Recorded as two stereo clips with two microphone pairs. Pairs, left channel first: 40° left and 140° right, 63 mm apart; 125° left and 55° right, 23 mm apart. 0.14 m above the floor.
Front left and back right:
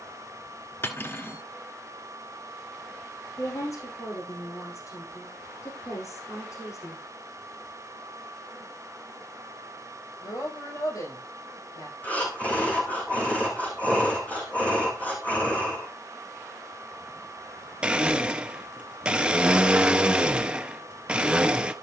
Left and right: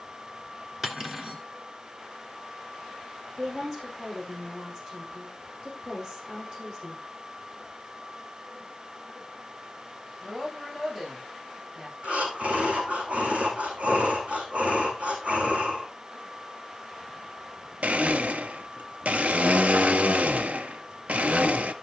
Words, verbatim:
The events recorded in the last chapter took place on a Tuesday. Oh, we're loading. Yeah.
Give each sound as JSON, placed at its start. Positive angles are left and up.
{"t": 0.8, "sound": "cutlery clinking", "azimuth_deg": 15, "distance_m": 1.2}
{"t": 3.4, "sound": "a woman speaking", "azimuth_deg": 10, "distance_m": 6.5}
{"t": 10.2, "sound": "a woman speaking", "azimuth_deg": 25, "distance_m": 8.0}
{"t": 12.0, "sound": "breathing", "azimuth_deg": -25, "distance_m": 4.0}
{"t": 17.8, "sound": "a blender", "azimuth_deg": -65, "distance_m": 0.7}